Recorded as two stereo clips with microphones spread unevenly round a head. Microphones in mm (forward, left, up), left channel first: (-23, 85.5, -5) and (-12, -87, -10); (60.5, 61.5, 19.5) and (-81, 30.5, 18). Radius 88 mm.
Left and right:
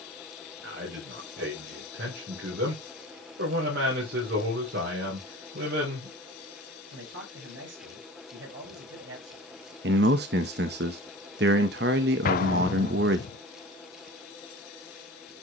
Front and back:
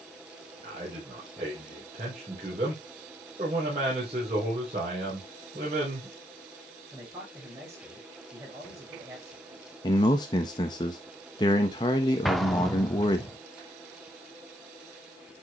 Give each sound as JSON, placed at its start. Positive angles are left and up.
{"t": 0.6, "sound": "a man speaking", "azimuth_deg": -110, "distance_m": 4.0}
{"t": 6.9, "sound": "a man speaking", "azimuth_deg": -90, "distance_m": 5.5}
{"t": 9.8, "sound": "a man speaking", "azimuth_deg": -55, "distance_m": 1.1}
{"t": 12.2, "sound": "an explosion", "azimuth_deg": 105, "distance_m": 0.9}